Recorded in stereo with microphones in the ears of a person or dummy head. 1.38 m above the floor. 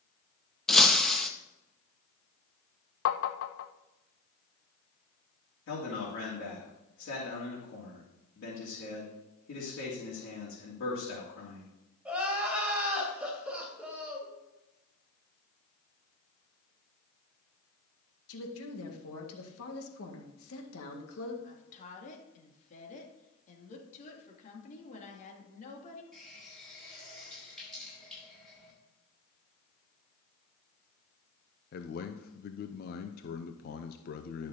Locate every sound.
0.7 s breaking glass: centre (ahead or behind), 0.9 m
3.0 s tapping: 65° left (ahead or behind), 0.7 m
5.7 s a man speaking: 70° left (ahead or behind), 3 m
12.1 s crying: 10° right (ahead or behind), 3 m
18.3 s a woman speaking: 80° left, 1.8 m
21.4 s a woman speaking: 45° left (ahead or behind), 2.5 m
26.1 s a running tap: centre (ahead or behind), 5.5 m
31.7 s a man speaking: 50° left (ahead or behind), 0.6 m